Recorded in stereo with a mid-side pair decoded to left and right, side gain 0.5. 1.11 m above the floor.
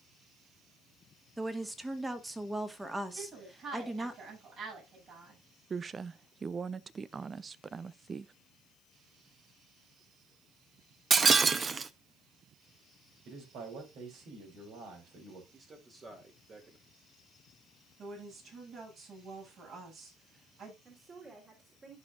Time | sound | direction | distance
1.4 | a woman speaking | 10° right | 1.8 m
3.1 | a woman speaking | 50° right | 8 m
5.7 | a woman speaking | 30° right | 0.6 m
11.1 | breaking glass | 35° right | 0.8 m
13.2 | a man speaking | 70° right | 5 m
15.5 | a man speaking | 35° right | 2.5 m
18.0 | a woman speaking | 55° right | 8 m
20.9 | a woman speaking | 35° right | 4 m